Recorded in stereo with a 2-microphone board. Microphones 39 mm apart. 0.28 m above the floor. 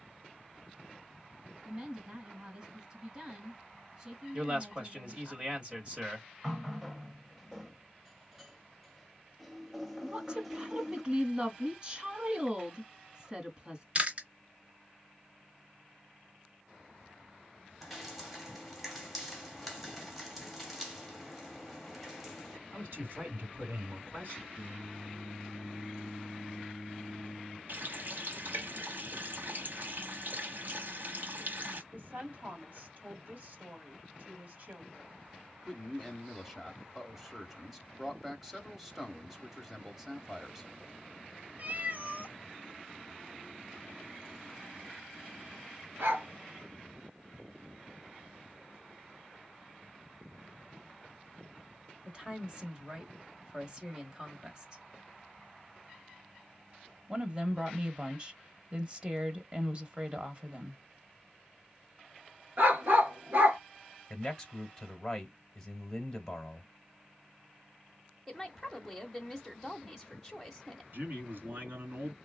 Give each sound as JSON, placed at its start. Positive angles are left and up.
{"t": 1.6, "sound": "a woman speaking", "side_deg": -25, "distance_m": 2.0}
{"t": 4.3, "sound": "a man speaking", "side_deg": -35, "distance_m": 1.4}
{"t": 6.4, "sound": "a running tap", "side_deg": 0, "distance_m": 0.6}
{"t": 10.0, "sound": "a woman speaking", "side_deg": -25, "distance_m": 2.0}
{"t": 13.9, "sound": "chewing", "side_deg": -35, "distance_m": 0.9}
{"t": 17.8, "sound": "dripping", "side_deg": -5, "distance_m": 1.7}
{"t": 22.7, "sound": "a man speaking", "side_deg": -55, "distance_m": 2.5}
{"t": 24.6, "sound": "singing", "side_deg": -35, "distance_m": 2.5}
{"t": 27.7, "sound": "a running tap", "side_deg": -55, "distance_m": 1.0}
{"t": 31.9, "sound": "a woman speaking", "side_deg": -45, "distance_m": 2.0}
{"t": 35.7, "sound": "a man speaking", "side_deg": -10, "distance_m": 1.2}
{"t": 41.6, "sound": "a cat meowing", "side_deg": -50, "distance_m": 0.8}
{"t": 46.0, "sound": "a dog barking", "side_deg": -80, "distance_m": 1.9}
{"t": 52.0, "sound": "a woman speaking", "side_deg": -25, "distance_m": 1.8}
{"t": 57.1, "sound": "a woman speaking", "side_deg": -25, "distance_m": 1.0}
{"t": 62.6, "sound": "a dog barking", "side_deg": -55, "distance_m": 1.6}
{"t": 64.1, "sound": "a man speaking", "side_deg": 10, "distance_m": 1.5}
{"t": 68.3, "sound": "a woman speaking", "side_deg": -10, "distance_m": 1.3}
{"t": 70.9, "sound": "a man speaking", "side_deg": -65, "distance_m": 2.5}